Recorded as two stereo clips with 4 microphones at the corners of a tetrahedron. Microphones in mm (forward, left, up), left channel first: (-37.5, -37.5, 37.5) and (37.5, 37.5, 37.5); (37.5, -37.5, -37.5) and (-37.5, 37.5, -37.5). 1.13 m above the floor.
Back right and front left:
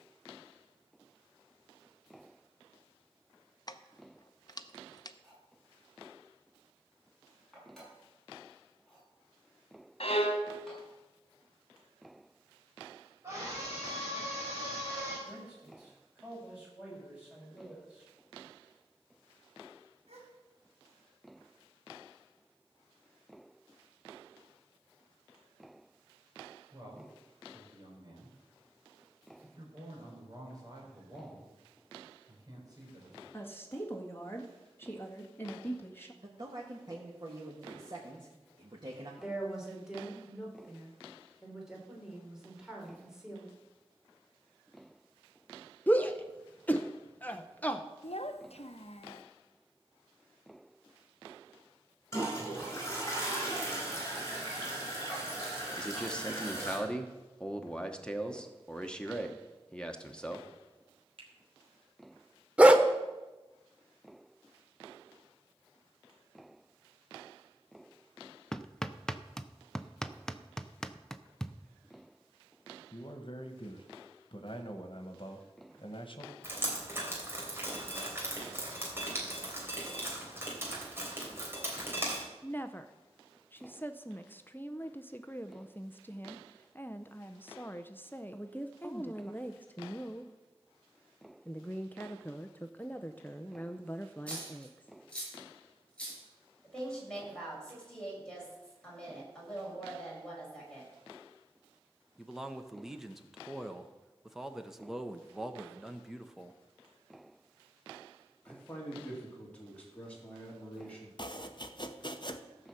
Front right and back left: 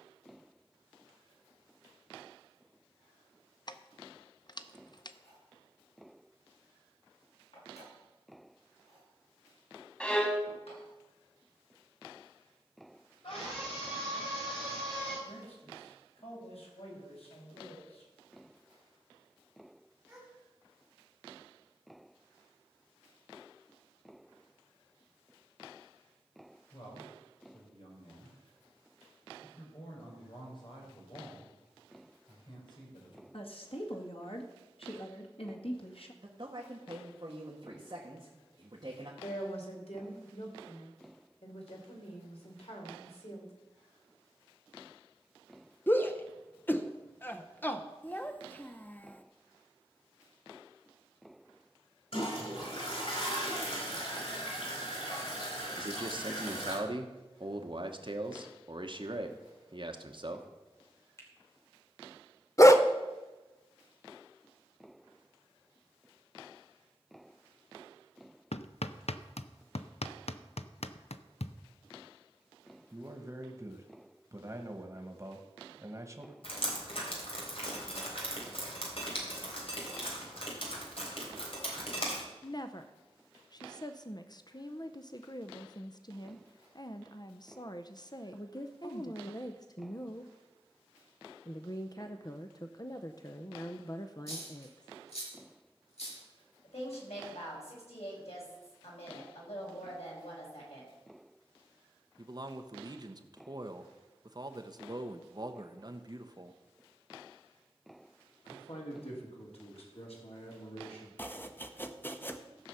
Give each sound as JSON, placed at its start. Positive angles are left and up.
{"t": 3.7, "sound": "keys jangling", "azimuth_deg": -90, "distance_m": 0.6}
{"t": 5.2, "sound": "cutlery clinking", "azimuth_deg": -50, "distance_m": 6.5}
{"t": 10.0, "sound": "a violin", "azimuth_deg": -120, "distance_m": 1.5}
{"t": 13.2, "sound": "a scream", "azimuth_deg": -15, "distance_m": 5.0}
{"t": 15.2, "sound": "a man speaking", "azimuth_deg": -35, "distance_m": 6.5}
{"t": 20.1, "sound": "a gasp", "azimuth_deg": 50, "distance_m": 4.5}
{"t": 26.7, "sound": "a man speaking", "azimuth_deg": -5, "distance_m": 4.5}
{"t": 33.3, "sound": "a woman speaking", "azimuth_deg": -65, "distance_m": 1.9}
{"t": 36.2, "sound": "a man speaking", "azimuth_deg": 90, "distance_m": 1.6}
{"t": 39.2, "sound": "a woman speaking", "azimuth_deg": -40, "distance_m": 3.5}
{"t": 45.9, "sound": "a shout", "azimuth_deg": -80, "distance_m": 0.6}
{"t": 48.0, "sound": "a child speaking", "azimuth_deg": -120, "distance_m": 0.8}
{"t": 52.1, "sound": "a toilet flushing", "azimuth_deg": -70, "distance_m": 5.0}
{"t": 55.8, "sound": "a man speaking", "azimuth_deg": 145, "distance_m": 1.2}
{"t": 61.2, "sound": "a finger snap", "azimuth_deg": 15, "distance_m": 2.5}
{"t": 62.6, "sound": "a dog barking", "azimuth_deg": -20, "distance_m": 0.9}
{"t": 68.5, "sound": "hammering", "azimuth_deg": -50, "distance_m": 0.5}
{"t": 72.9, "sound": "a man speaking", "azimuth_deg": -165, "distance_m": 1.2}
{"t": 76.4, "sound": "dripping", "azimuth_deg": -20, "distance_m": 3.5}
{"t": 82.4, "sound": "a woman speaking", "azimuth_deg": -70, "distance_m": 0.6}
{"t": 88.3, "sound": "a woman speaking", "azimuth_deg": -65, "distance_m": 0.6}
{"t": 94.3, "sound": "a dropped coin", "azimuth_deg": -55, "distance_m": 6.0}
{"t": 96.6, "sound": "a woman speaking", "azimuth_deg": -50, "distance_m": 5.0}
{"t": 102.2, "sound": "a man speaking", "azimuth_deg": 130, "distance_m": 0.9}
{"t": 108.5, "sound": "a man speaking", "azimuth_deg": -55, "distance_m": 2.5}
{"t": 111.2, "sound": "chopping", "azimuth_deg": -110, "distance_m": 0.8}